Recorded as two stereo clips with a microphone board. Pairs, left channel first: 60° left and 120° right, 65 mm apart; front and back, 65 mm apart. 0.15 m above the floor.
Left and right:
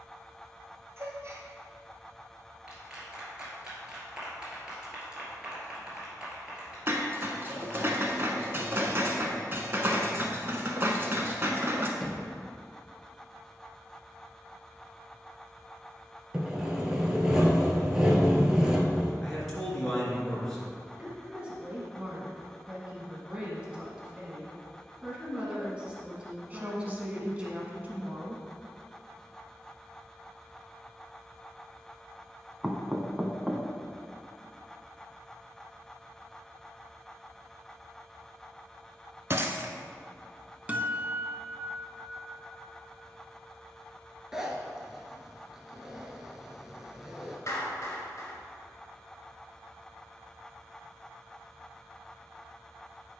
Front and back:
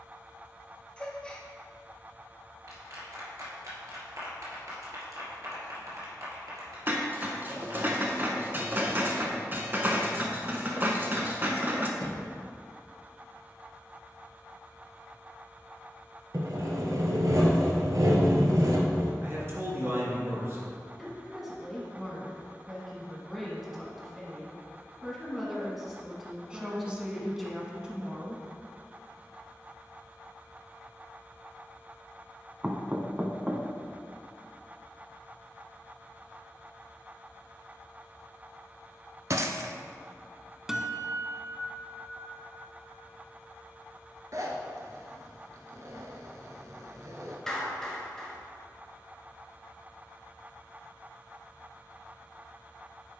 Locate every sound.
1.0 s a gasp: 75° right, 1.4 m
2.7 s a clap: 165° left, 2.5 m
6.9 s dishes clattering: 145° right, 0.9 m
12.0 s a thud: 160° left, 1.5 m
16.3 s sawing: 160° left, 1.1 m
19.2 s a man speaking: 145° left, 2.5 m
21.0 s a woman speaking: 95° right, 1.4 m
26.5 s a woman speaking: 130° right, 1.1 m
32.6 s knocking: 175° left, 0.7 m
39.3 s breaking glass: 160° right, 0.5 m
40.7 s a guitar: 110° right, 0.6 m
44.3 s a zipper: 160° left, 1.0 m
47.5 s a clap: 80° left, 2.0 m